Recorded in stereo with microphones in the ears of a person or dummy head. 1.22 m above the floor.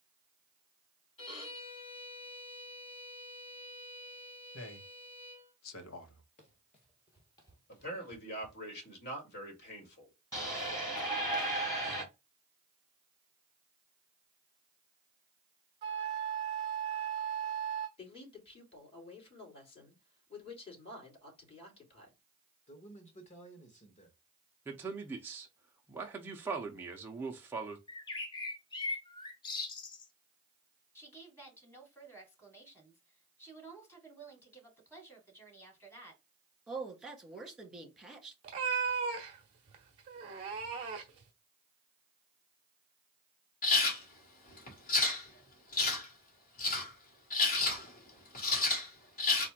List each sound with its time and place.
1.2 s a violin: 35° left (ahead or behind), 2.5 m
4.5 s a man speaking: 75° left (ahead or behind), 1.1 m
6.4 s running footsteps: 35° left (ahead or behind), 1.4 m; by 8.6 s 5° left (ahead or behind), 1.9 m
7.7 s a man speaking: 55° left (ahead or behind), 2.0 m
10.3 s a shout: 15° left (ahead or behind), 3 m
15.8 s a flute: 35° right (ahead or behind), 0.7 m
18.0 s a man speaking: 35° left (ahead or behind), 3 m
22.7 s a man speaking: 40° left (ahead or behind), 1.0 m
24.6 s a man speaking: 5° right (ahead or behind), 0.7 m
27.9 s a bird: 25° left (ahead or behind), 1.0 m
30.9 s a woman speaking: 15° left (ahead or behind), 2.5 m
36.7 s a woman speaking: centre (ahead or behind), 1.7 m
38.4 s a cat meowing: 30° right (ahead or behind), 0.9 m
43.6 s chewing: 45° left (ahead or behind), 2.0 m